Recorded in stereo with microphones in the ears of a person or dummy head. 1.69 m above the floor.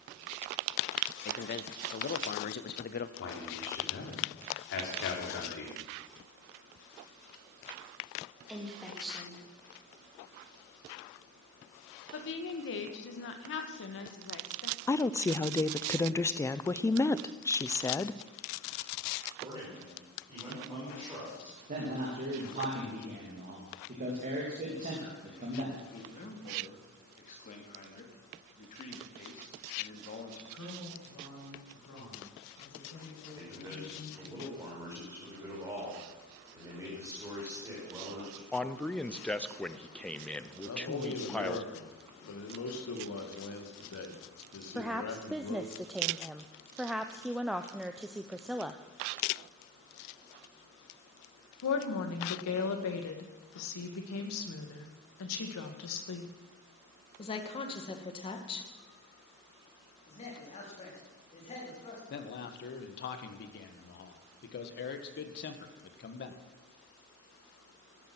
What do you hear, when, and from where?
1.2 s a man speaking: 40° left (ahead or behind), 0.8 m
3.2 s a man speaking: 50° left (ahead or behind), 3.5 m
8.5 s a woman speaking: centre (ahead or behind), 3 m
12.1 s a woman speaking: 75° left (ahead or behind), 1.8 m
14.9 s a woman speaking: 15° left (ahead or behind), 0.5 m
19.4 s a man speaking: 15° right (ahead or behind), 6 m
21.7 s a man speaking: 35° right (ahead or behind), 2.5 m
25.9 s a man speaking: 35° left (ahead or behind), 2.5 m
30.5 s a man speaking: 85° left, 8.5 m
33.4 s a man speaking: 20° right (ahead or behind), 6 m
38.5 s a man speaking: 5° left (ahead or behind), 0.7 m
40.6 s a man speaking: 85° left, 2 m
44.8 s a woman speaking: 5° right (ahead or behind), 0.6 m
51.6 s a woman speaking: 80° left, 1.9 m
57.2 s a woman speaking: 30° left (ahead or behind), 2.0 m
60.1 s a man speaking: 30° left (ahead or behind), 4.5 m
62.1 s a man speaking: 60° left (ahead or behind), 1.6 m